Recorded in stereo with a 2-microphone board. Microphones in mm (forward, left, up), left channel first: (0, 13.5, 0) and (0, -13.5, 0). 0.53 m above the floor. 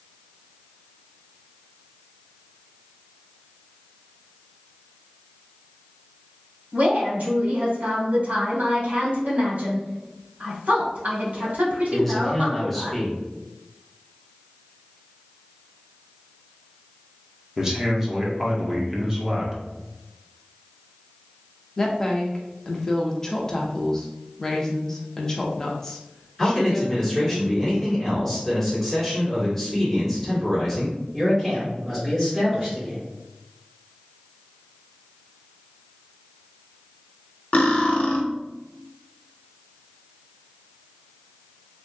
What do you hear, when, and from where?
6.7 s a woman speaking: 60° right (ahead or behind), 1.5 m
11.9 s a man speaking: 5° left (ahead or behind), 1.0 m
17.6 s a man speaking: 15° right (ahead or behind), 0.9 m
21.8 s a woman speaking: 25° left (ahead or behind), 0.7 m
26.4 s a man speaking: 15° left (ahead or behind), 1.7 m
31.1 s a man speaking: 10° right (ahead or behind), 1.5 m
37.5 s cutlery clinking: 60° left (ahead or behind), 0.8 m